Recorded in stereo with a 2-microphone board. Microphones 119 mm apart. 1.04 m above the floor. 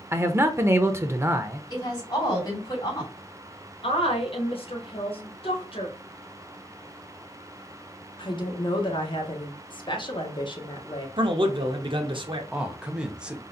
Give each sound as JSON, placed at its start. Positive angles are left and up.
{"t": 0.1, "sound": "a man speaking", "side_deg": -20, "distance_m": 0.5}
{"t": 1.7, "sound": "a woman speaking", "side_deg": 40, "distance_m": 2.5}
{"t": 3.8, "sound": "a woman speaking", "side_deg": 55, "distance_m": 1.2}
{"t": 8.2, "sound": "a woman speaking", "side_deg": 45, "distance_m": 0.9}
{"t": 11.2, "sound": "a man speaking", "side_deg": -45, "distance_m": 0.8}
{"t": 12.5, "sound": "a man speaking", "side_deg": -10, "distance_m": 0.7}